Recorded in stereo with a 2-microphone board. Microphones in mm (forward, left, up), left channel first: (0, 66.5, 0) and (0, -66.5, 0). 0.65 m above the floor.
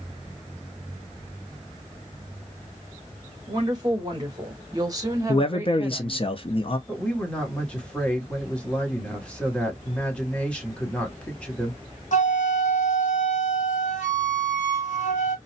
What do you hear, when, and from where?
3.5 s a woman speaking: 35° right (ahead or behind), 2.0 m; by 6.3 s 5° right (ahead or behind), 1.1 m
5.3 s a man speaking: 40° left (ahead or behind), 0.7 m
6.9 s a woman speaking: 10° left (ahead or behind), 1.6 m
12.1 s a flute: 65° left (ahead or behind), 1.3 m